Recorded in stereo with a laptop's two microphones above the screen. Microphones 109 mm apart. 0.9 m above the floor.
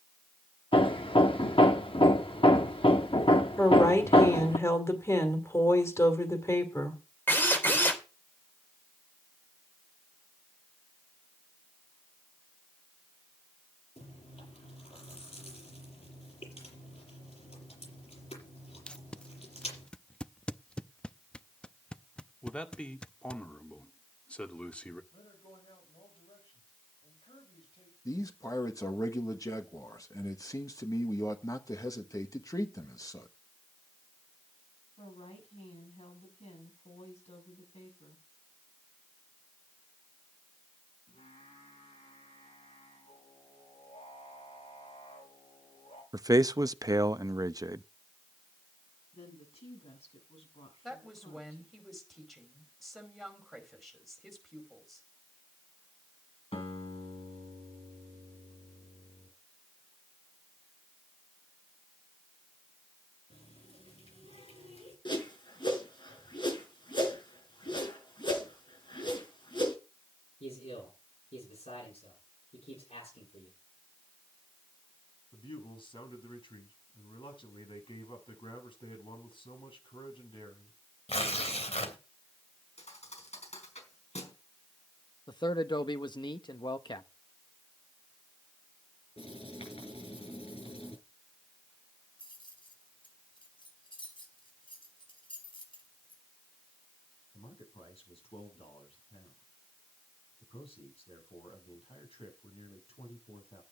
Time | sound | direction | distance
0.7 | hammering | 50° left (ahead or behind) | 0.8 m
3.6 | a woman speaking | 25° left (ahead or behind) | 2 m
7.3 | a drill | 20° left (ahead or behind) | 3.5 m
14.0 | chewing | 70° left (ahead or behind) | 5.5 m
18.9 | tape being pulled | 10° left (ahead or behind) | 0.5 m
22.4 | a man speaking | 10° left (ahead or behind) | 1.7 m
25.1 | a man speaking | 70° left (ahead or behind) | 5.5 m
28.1 | a man speaking | 30° left (ahead or behind) | 1.3 m
35.0 | a woman speaking | 85° left | 7 m
41.1 | singing | 75° left (ahead or behind) | 6 m
46.1 | a man speaking | 35° right (ahead or behind) | 0.5 m
49.1 | a woman speaking | 70° left (ahead or behind) | 8 m
50.8 | a woman speaking | centre (ahead or behind) | 5 m
56.5 | a guitar | 65° left (ahead or behind) | 4 m
63.3 | a running tap | 85° left | 9.5 m
65.0 | a whoosh | 45° left (ahead or behind) | 5 m
70.4 | a man speaking | 75° left (ahead or behind) | 9 m
75.3 | a man speaking | 50° left (ahead or behind) | 6 m
81.1 | tearing paper | 80° left | 3 m
82.8 | a thud | 85° left | 4.5 m
85.3 | a man speaking | 40° left (ahead or behind) | 0.8 m
89.2 | writing | 65° left (ahead or behind) | 7.5 m
92.2 | keys jangling | 50° left (ahead or behind) | 4.5 m
97.3 | a man speaking | 65° left (ahead or behind) | 8 m